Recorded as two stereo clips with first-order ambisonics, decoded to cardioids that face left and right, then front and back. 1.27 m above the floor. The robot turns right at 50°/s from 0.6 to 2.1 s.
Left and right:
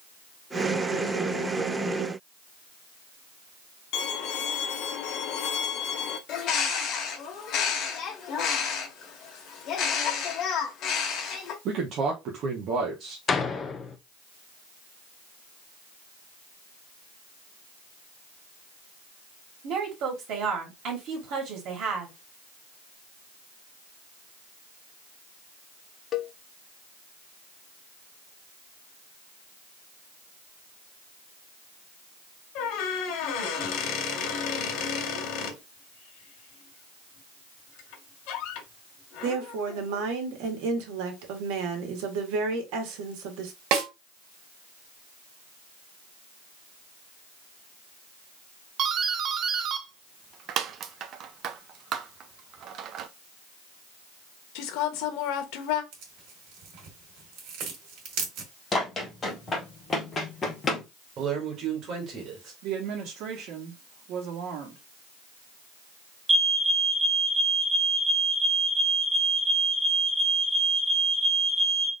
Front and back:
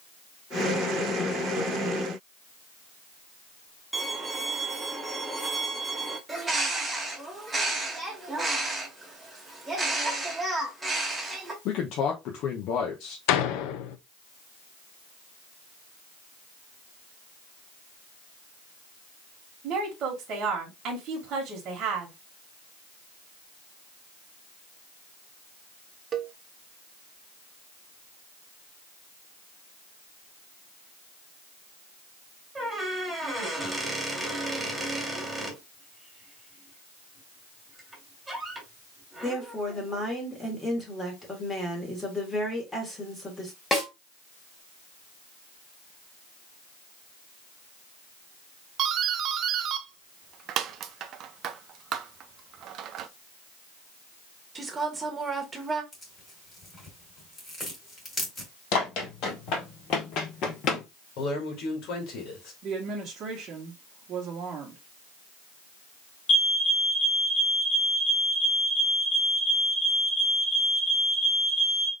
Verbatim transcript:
We can talk between bites. Married folks they are, and few pleasures they have. Therefore, the mind and intellect of man is of the very essence of the She's gone somewhere after rap. Palermo, June twentieth. The administration was alarmed.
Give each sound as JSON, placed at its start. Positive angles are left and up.
{"t": 3.9, "sound": "a violin", "azimuth_deg": 95, "distance_m": 0.8}
{"t": 6.3, "sound": "a bird", "azimuth_deg": 100, "distance_m": 1.2}
{"t": 11.7, "sound": "a man speaking", "azimuth_deg": -40, "distance_m": 1.0}
{"t": 13.3, "sound": "a door slam", "azimuth_deg": 20, "distance_m": 0.6}
{"t": 19.6, "sound": "a woman speaking", "azimuth_deg": -125, "distance_m": 1.8}
{"t": 26.1, "sound": "a cowbell", "azimuth_deg": 130, "distance_m": 0.6}
{"t": 32.5, "sound": "a squeak", "azimuth_deg": 100, "distance_m": 1.6}
{"t": 39.2, "sound": "a woman speaking", "azimuth_deg": -80, "distance_m": 1.8}
{"t": 43.7, "sound": "a snare drum", "azimuth_deg": -80, "distance_m": 2.0}
{"t": 48.8, "sound": "a doorbell", "azimuth_deg": -135, "distance_m": 0.5}
{"t": 54.5, "sound": "a woman speaking", "azimuth_deg": 105, "distance_m": 1.2}
{"t": 55.9, "sound": "tearing paper", "azimuth_deg": -75, "distance_m": 2.0}
{"t": 58.7, "sound": "running footsteps", "azimuth_deg": 15, "distance_m": 2.5}
{"t": 61.2, "sound": "a man speaking", "azimuth_deg": -35, "distance_m": 1.8}
{"t": 62.6, "sound": "a woman speaking", "azimuth_deg": -125, "distance_m": 1.4}
{"t": 66.3, "sound": "a fire alarm", "azimuth_deg": -25, "distance_m": 1.4}